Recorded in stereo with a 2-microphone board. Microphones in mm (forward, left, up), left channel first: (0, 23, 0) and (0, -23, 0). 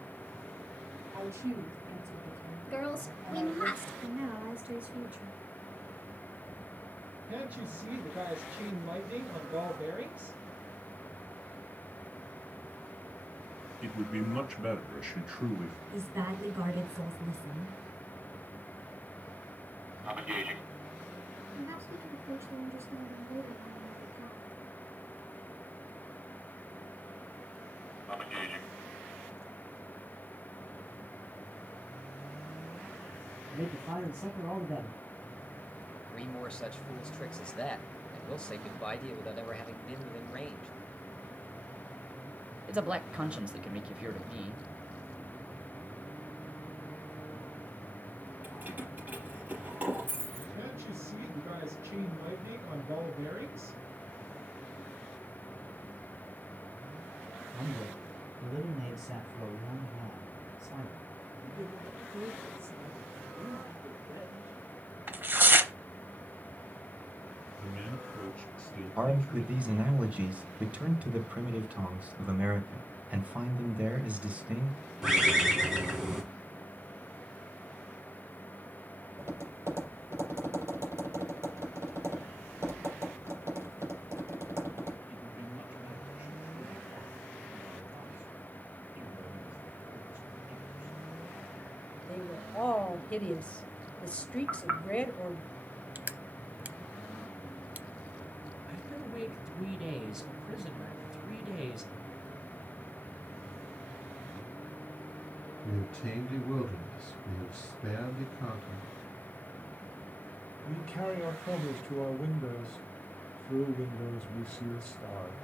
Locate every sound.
1.1 s a woman speaking: 75° right (ahead or behind), 4.5 m
2.7 s a woman speaking: 35° left (ahead or behind), 1.1 m
4.0 s a woman speaking: 30° right (ahead or behind), 3.5 m
7.3 s a woman speaking: 25° right (ahead or behind), 4.5 m
13.8 s a man speaking: 15° right (ahead or behind), 4 m
15.9 s a woman speaking: 70° right (ahead or behind), 4 m
20.0 s a man speaking: 20° right (ahead or behind), 2 m
21.6 s a woman speaking: 75° right (ahead or behind), 4 m
28.1 s a man speaking: 15° left (ahead or behind), 1.4 m
33.5 s a man speaking: 30° right (ahead or behind), 2.5 m
36.1 s a man speaking: 25° left (ahead or behind), 1.0 m
42.7 s a man speaking: 25° right (ahead or behind), 0.9 m
48.4 s keys jangling: 35° right (ahead or behind), 5 m
50.5 s a woman speaking: 70° right (ahead or behind), 3.5 m
57.5 s a man speaking: 10° right (ahead or behind), 3.5 m
61.4 s a man speaking: 55° right (ahead or behind), 3.5 m
65.1 s tearing paper: 45° right (ahead or behind), 0.8 m
67.6 s a man speaking: 30° left (ahead or behind), 3 m
69.0 s a man speaking: 30° right (ahead or behind), 1.5 m
75.0 s a bird: 10° right (ahead or behind), 2.5 m
79.2 s tapping: 70° right (ahead or behind), 4.5 m
85.1 s a man speaking: 35° right (ahead or behind), 5.5 m
92.1 s a woman speaking: 30° left (ahead or behind), 1.1 m
94.5 s knocking: 45° right (ahead or behind), 1.6 m
96.0 s crushing: 40° right (ahead or behind), 0.5 m
98.7 s a man speaking: 10° right (ahead or behind), 2 m
105.6 s a man speaking: 20° left (ahead or behind), 2.5 m
110.7 s a man speaking: 25° left (ahead or behind), 1.1 m